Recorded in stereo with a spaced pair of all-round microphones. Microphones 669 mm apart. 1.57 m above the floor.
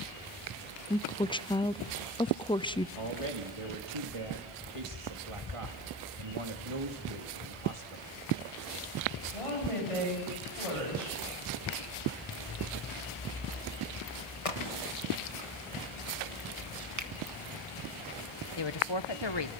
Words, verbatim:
Of course, child. Of course you. Already, there were two bad cases of black eye, and one of those was in the hospital. Why may they flourish? You were to forfeit the wreath.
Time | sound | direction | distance
0.9 | a woman speaking | 10° left (ahead or behind) | 0.5 m
3.0 | a man speaking | 50° right (ahead or behind) | 2 m
9.3 | a woman speaking | 55° left (ahead or behind) | 9.5 m
14.4 | a crack | 55° left (ahead or behind) | 1.5 m
17.0 | a finger snap | 25° right (ahead or behind) | 1.5 m
18.6 | a woman speaking | 40° left (ahead or behind) | 0.9 m